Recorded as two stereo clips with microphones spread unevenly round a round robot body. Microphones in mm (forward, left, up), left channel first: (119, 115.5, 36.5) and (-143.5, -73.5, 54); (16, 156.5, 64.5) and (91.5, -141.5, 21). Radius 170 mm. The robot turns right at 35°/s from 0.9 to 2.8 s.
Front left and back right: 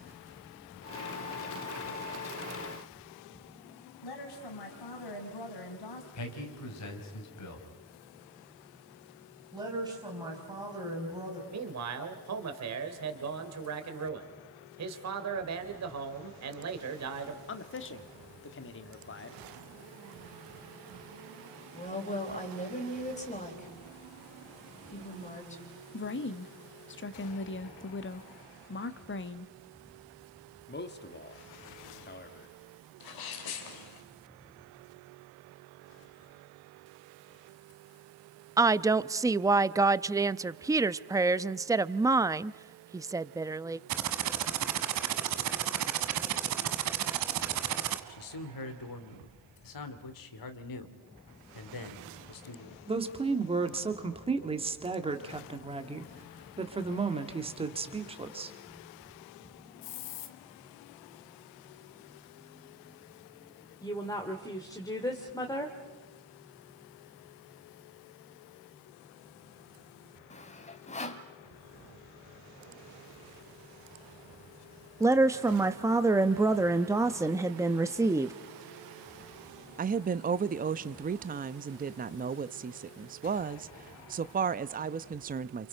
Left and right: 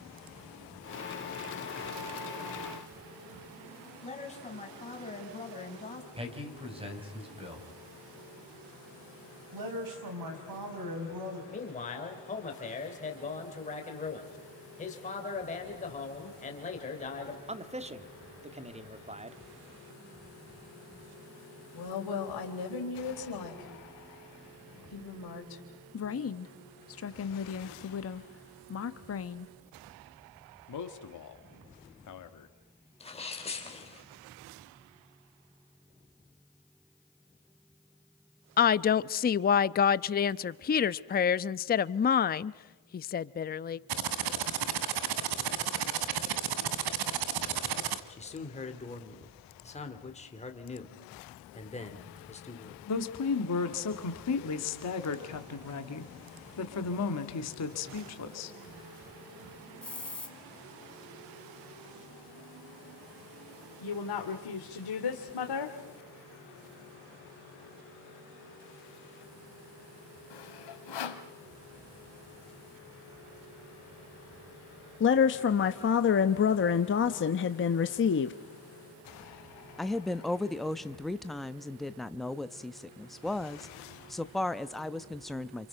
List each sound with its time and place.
4.0 s a woman speaking: 35° left, 5.5 m
6.1 s a man speaking: 5° right, 4 m
9.5 s a woman speaking: 65° right, 5.5 m
11.5 s a man speaking: 175° left, 2.5 m
17.5 s a man speaking: 10° right, 1.4 m
21.7 s a woman speaking: 105° left, 4 m
25.9 s a woman speaking: 70° left, 1.1 m
30.7 s a man speaking: 85° left, 1.5 m
33.0 s a sneeze: 30° left, 3.5 m
38.6 s a woman speaking: 140° left, 0.5 m
43.9 s typing on a keyboard: 105° right, 1.1 m
48.1 s a man speaking: 35° left, 2.5 m
52.9 s a woman speaking: 145° left, 2 m
59.8 s a hiss: 20° left, 2.0 m
63.8 s a woman speaking: 115° left, 1.8 m
70.3 s sawing: 105° left, 1.7 m
75.0 s a woman speaking: 135° left, 0.8 m
79.8 s a woman speaking: 145° right, 0.5 m